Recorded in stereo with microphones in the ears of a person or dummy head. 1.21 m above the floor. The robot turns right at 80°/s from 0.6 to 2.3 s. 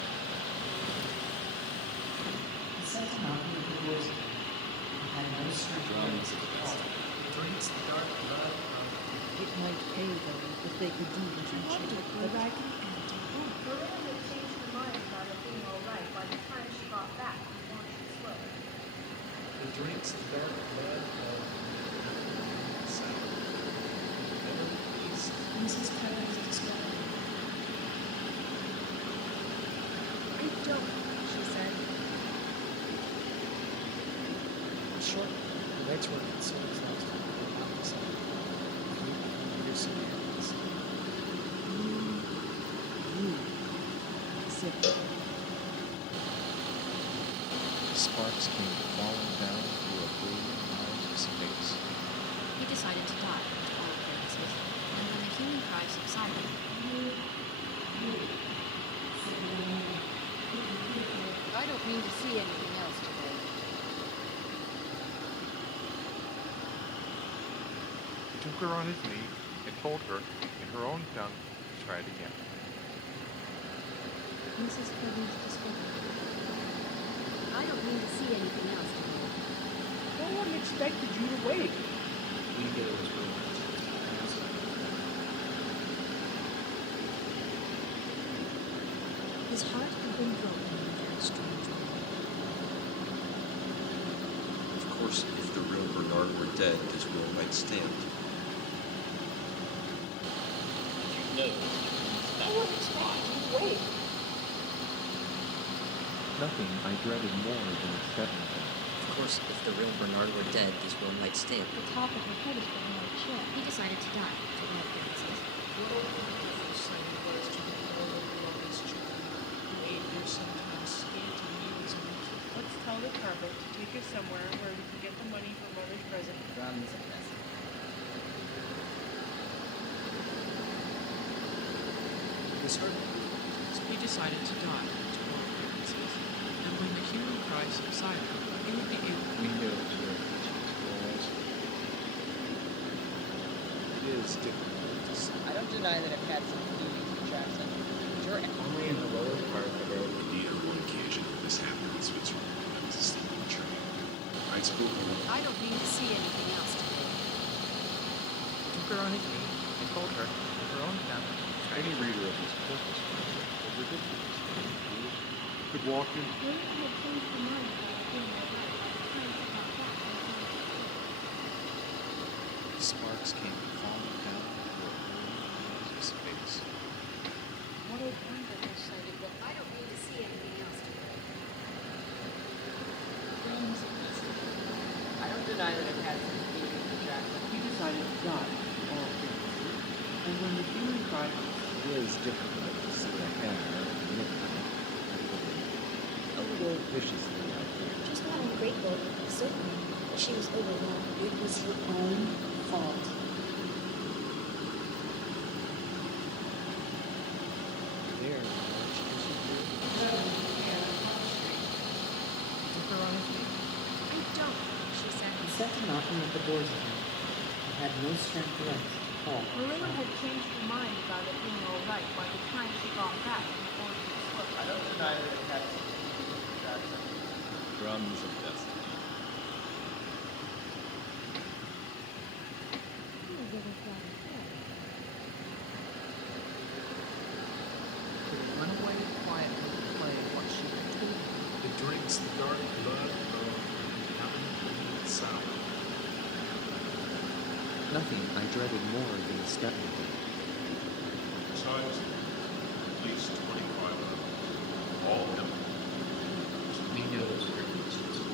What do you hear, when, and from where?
2.8 s a man speaking: 15° right (ahead or behind), 10 m
5.7 s a man speaking: 50° right (ahead or behind), 2 m
7.2 s a man speaking: 90° right, 5.5 m
9.4 s a woman speaking: 35° right (ahead or behind), 1.0 m
11.5 s a woman speaking: 45° right (ahead or behind), 1.7 m
13.6 s a woman speaking: 5° right (ahead or behind), 7 m
19.6 s a man speaking: 60° right (ahead or behind), 5.5 m
25.6 s a woman speaking: 65° left (ahead or behind), 7.5 m
30.4 s a woman speaking: 45° right (ahead or behind), 0.9 m
34.9 s a man speaking: 40° right (ahead or behind), 0.8 m
41.7 s a woman speaking: 20° right (ahead or behind), 0.7 m
44.8 s a cowbell: 65° left (ahead or behind), 2 m
47.9 s a man speaking: 20° left (ahead or behind), 0.9 m
52.6 s a woman speaking: 80° left, 2.5 m
56.7 s a woman speaking: 45° right (ahead or behind), 8 m
61.5 s a woman speaking: 20° left (ahead or behind), 1.3 m
68.3 s a man speaking: 5° left (ahead or behind), 0.8 m
74.6 s a woman speaking: 70° left (ahead or behind), 1.0 m
77.5 s a woman speaking: 65° left (ahead or behind), 0.6 m
80.2 s a man speaking: 10° left (ahead or behind), 2.5 m
82.5 s a man speaking: 35° right (ahead or behind), 3 m
89.5 s a woman speaking: 70° left (ahead or behind), 1.6 m
94.8 s a man speaking: 85° left, 2.0 m
101.0 s a man speaking: 40° right (ahead or behind), 6 m
102.4 s a man speaking: 25° right (ahead or behind), 3.5 m
106.4 s a man speaking: 10° left (ahead or behind), 1.3 m
109.0 s a man speaking: 85° right, 1.2 m
111.8 s a woman speaking: 30° left (ahead or behind), 1.5 m
113.5 s a woman speaking: 50° right (ahead or behind), 1.6 m
115.8 s a woman speaking: 85° left, 5 m
122.5 s a woman speaking: 40° left (ahead or behind), 2.5 m
126.4 s a man speaking: 20° left (ahead or behind), 1.9 m
132.5 s a man speaking: 75° left (ahead or behind), 3 m
133.9 s a woman speaking: 65° left (ahead or behind), 1.2 m
139.4 s a man speaking: 10° right (ahead or behind), 1.9 m
143.9 s a man speaking: 40° right (ahead or behind), 0.7 m
145.4 s a woman speaking: 20° right (ahead or behind), 0.7 m
148.6 s a man speaking: 15° right (ahead or behind), 5 m
150.2 s a man speaking: 80° right, 3 m
155.3 s a woman speaking: 80° left, 0.8 m
158.7 s a man speaking: 10° left (ahead or behind), 0.5 m
161.8 s a man speaking: 5° right (ahead or behind), 1.5 m
166.4 s a woman speaking: 40° right (ahead or behind), 2.5 m
172.8 s a man speaking: 55° left (ahead or behind), 1.0 m
177.9 s a woman speaking: 20° left (ahead or behind), 2 m
179.4 s a woman speaking: 55° left (ahead or behind), 5 m
183.3 s a man speaking: 70° left (ahead or behind), 2 m
185.2 s a woman speaking: 10° left (ahead or behind), 3 m
187.5 s a woman speaking: 15° left (ahead or behind), 3 m
191.8 s a man speaking: 10° right (ahead or behind), 0.8 m
198.1 s a woman speaking: 45° right (ahead or behind), 4 m
201.2 s a woman speaking: 25° right (ahead or behind), 2.5 m
208.0 s a man speaking: 60° right (ahead or behind), 0.9 m
209.9 s a woman speaking: 45° right (ahead or behind), 9.5 m
212.7 s a man speaking: 45° left (ahead or behind), 1.5 m
214.1 s a woman speaking: 70° right (ahead or behind), 0.8 m
215.4 s a man speaking: 10° left (ahead or behind), 3 m
219.5 s a woman speaking: 10° left (ahead or behind), 3 m
224.6 s a woman speaking: 20° left (ahead or behind), 6 m
227.7 s a man speaking: 5° left (ahead or behind), 0.8 m
233.1 s a woman speaking: 45° left (ahead or behind), 1.1 m
238.3 s a woman speaking: 70° right (ahead or behind), 0.8 m
241.6 s a man speaking: 80° left, 4.5 m
247.9 s a man speaking: 20° left (ahead or behind), 0.6 m
251.6 s a man speaking: 65° left (ahead or behind), 7 m
256.9 s a man speaking: centre (ahead or behind), 7 m